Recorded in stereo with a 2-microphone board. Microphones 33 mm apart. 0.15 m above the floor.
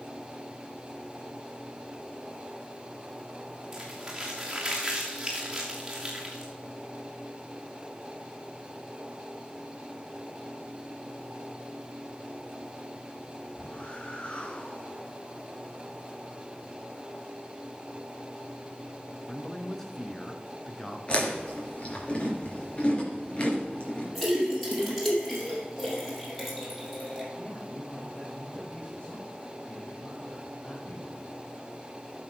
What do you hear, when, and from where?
3.7 s crumpling: 10° right (ahead or behind), 3 m
13.6 s a whoosh: 40° left (ahead or behind), 1.7 m
19.3 s a man speaking: 10° left (ahead or behind), 1.8 m
21.1 s chewing: 35° left (ahead or behind), 3 m
24.1 s a splash: 5° left (ahead or behind), 4.5 m
27.4 s a man speaking: 30° left (ahead or behind), 5 m